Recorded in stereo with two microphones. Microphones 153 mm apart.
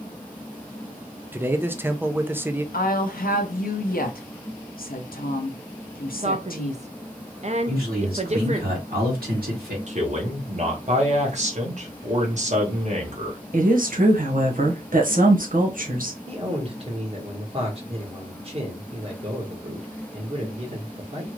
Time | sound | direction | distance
1.3 | a man speaking | 15° right (ahead or behind) | 0.5 m
2.7 | a woman speaking | 75° left (ahead or behind) | 0.6 m
6.2 | a man speaking | 50° right (ahead or behind) | 0.6 m
7.7 | a man speaking | 80° right | 2 m
9.9 | a man speaking | 50° right (ahead or behind) | 1.4 m
13.5 | a woman speaking | 65° right (ahead or behind) | 1.1 m
16.3 | a man speaking | 40° right (ahead or behind) | 1.4 m